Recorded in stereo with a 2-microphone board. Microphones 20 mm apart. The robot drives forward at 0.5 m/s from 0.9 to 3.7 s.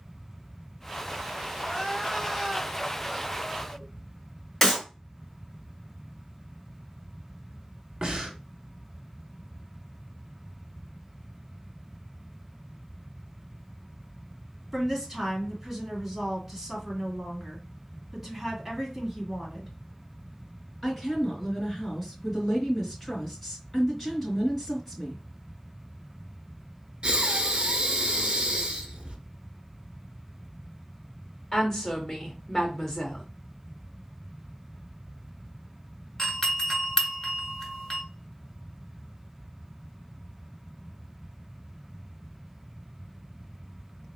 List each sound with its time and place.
1.6 s crying: 10° left (ahead or behind), 3 m; by 3.9 s 5° left (ahead or behind), 3.5 m
4.6 s a clap: 10° left (ahead or behind), 2 m
8.0 s breathing: 35° right (ahead or behind), 1.3 m
14.7 s a woman speaking: 15° right (ahead or behind), 2 m
20.8 s a woman speaking: 10° left (ahead or behind), 3 m
27.0 s breathing: 50° right (ahead or behind), 0.8 m
31.5 s a woman speaking: 20° left (ahead or behind), 1.0 m
36.2 s a doorbell: 25° left (ahead or behind), 1.9 m